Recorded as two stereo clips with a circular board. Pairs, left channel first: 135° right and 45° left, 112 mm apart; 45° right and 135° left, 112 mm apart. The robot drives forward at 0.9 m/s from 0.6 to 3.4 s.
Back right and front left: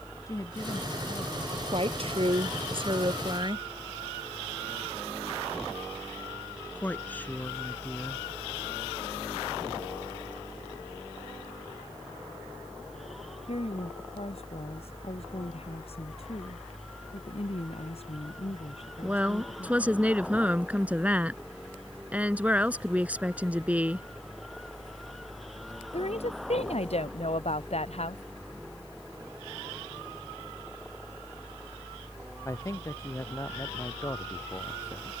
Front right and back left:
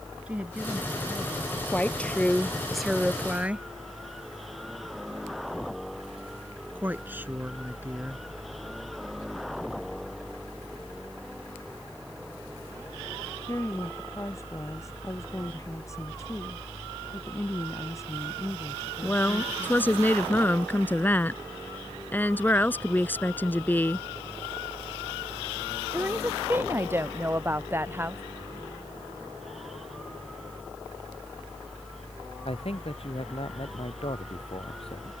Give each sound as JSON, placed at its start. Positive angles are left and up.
{"t": 0.3, "sound": "a woman speaking", "azimuth_deg": -155}
{"t": 1.6, "sound": "a woman speaking", "azimuth_deg": 30}
{"t": 6.8, "sound": "a woman speaking", "azimuth_deg": 180}
{"t": 13.5, "sound": "a woman speaking", "azimuth_deg": -110}
{"t": 19.0, "sound": "a woman speaking", "azimuth_deg": -10}
{"t": 25.9, "sound": "a woman speaking", "azimuth_deg": -155}
{"t": 32.5, "sound": "a man speaking", "azimuth_deg": -70}